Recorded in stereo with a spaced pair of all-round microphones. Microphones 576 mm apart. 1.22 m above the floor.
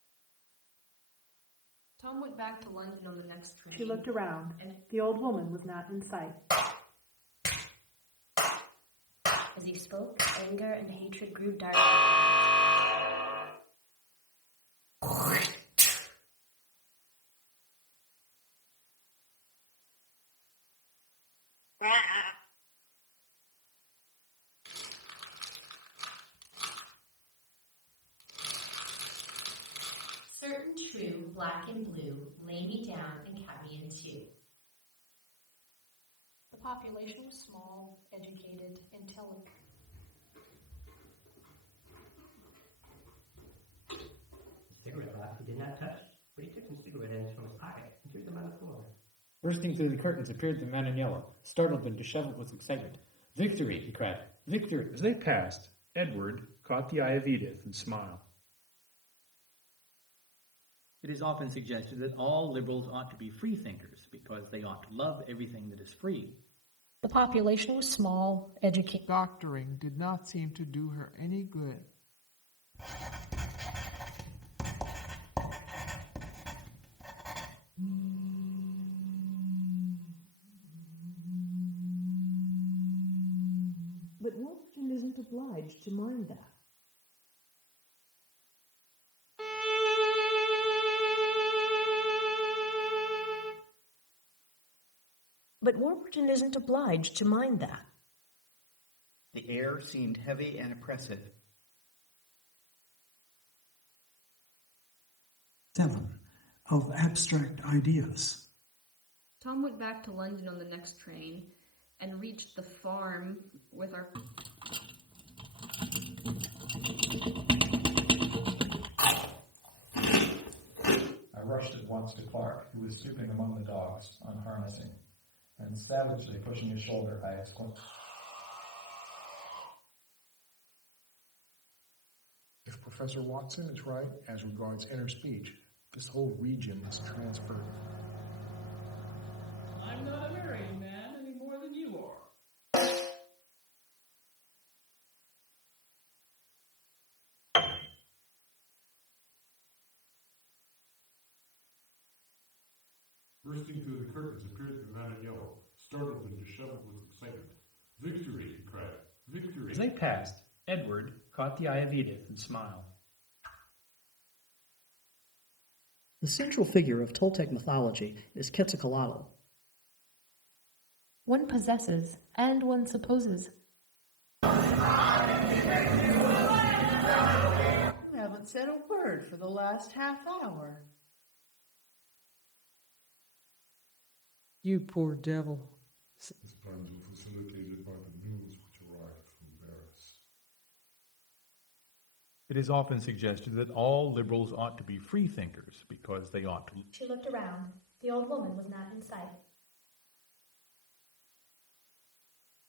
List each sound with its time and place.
2.0 s a woman speaking: 60° right (ahead or behind), 3 m; by 4.7 s 20° right (ahead or behind), 6 m
3.7 s a woman speaking: 5° right (ahead or behind), 3 m
6.5 s a clap: 60° left (ahead or behind), 5.5 m
9.6 s a woman speaking: 70° right (ahead or behind), 3 m
11.7 s a car horn: 80° left, 4 m
15.0 s throat clearing: 65° right (ahead or behind), 2 m
21.8 s a cat meowing: 15° left (ahead or behind), 0.6 m
24.6 s a rattle: 30° right (ahead or behind), 4.5 m
30.3 s a woman speaking: 70° left (ahead or behind), 9.5 m
36.5 s a woman speaking: 50° left (ahead or behind), 3.5 m
39.5 s footsteps: 15° left (ahead or behind), 7 m; by 44.6 s 40° left (ahead or behind), 6 m
44.7 s a man speaking: 30° right (ahead or behind), 4.5 m
49.4 s a man speaking: 10° left (ahead or behind), 1.9 m
54.9 s a man speaking: 15° right (ahead or behind), 1.6 m
61.0 s a man speaking: 20° right (ahead or behind), 1.5 m
67.0 s a woman speaking: 65° right (ahead or behind), 1.2 m
69.1 s a woman speaking: 40° left (ahead or behind), 0.6 m
72.8 s writing: centre (ahead or behind), 3.5 m
77.8 s a pop: 25° right (ahead or behind), 4.5 m
84.2 s a woman speaking: 10° left (ahead or behind), 1.3 m
89.4 s a violin: centre (ahead or behind), 1.3 m
95.6 s a woman speaking: 70° left (ahead or behind), 0.9 m
99.3 s a man speaking: 75° left (ahead or behind), 1.7 m
105.8 s a man speaking: 40° left (ahead or behind), 1.8 m
109.4 s a woman speaking: 25° right (ahead or behind), 2.0 m
114.2 s a rattle: 10° right (ahead or behind), 0.8 m
119.0 s chewing: 40° left (ahead or behind), 2.5 m
121.3 s a man speaking: 60° right (ahead or behind), 6.5 m
127.8 s sawing: 75° right (ahead or behind), 6.5 m
132.7 s a man speaking: 60° right (ahead or behind), 2 m
136.8 s a microwave: 85° left, 9.5 m
139.7 s a woman speaking: 20° left (ahead or behind), 6 m
142.7 s a snare drum: 75° left (ahead or behind), 2.5 m
147.6 s a piano: 70° left (ahead or behind), 1.7 m
153.4 s a man speaking: 30° right (ahead or behind), 7 m
159.7 s a man speaking: 65° left (ahead or behind), 1.4 m
163.4 s a whoosh: 60° left (ahead or behind), 3 m
166.2 s a man speaking: 15° left (ahead or behind), 1.0 m
171.3 s a woman speaking: 50° right (ahead or behind), 1.1 m
174.4 s singing: 65° right (ahead or behind), 0.8 m
178.0 s a woman speaking: 75° left (ahead or behind), 2 m
184.6 s a woman speaking: centre (ahead or behind), 0.9 m
186.4 s a man speaking: 60° right (ahead or behind), 4.5 m
192.5 s a man speaking: 75° left (ahead or behind), 0.7 m
196.9 s a woman speaking: 90° left, 5.5 m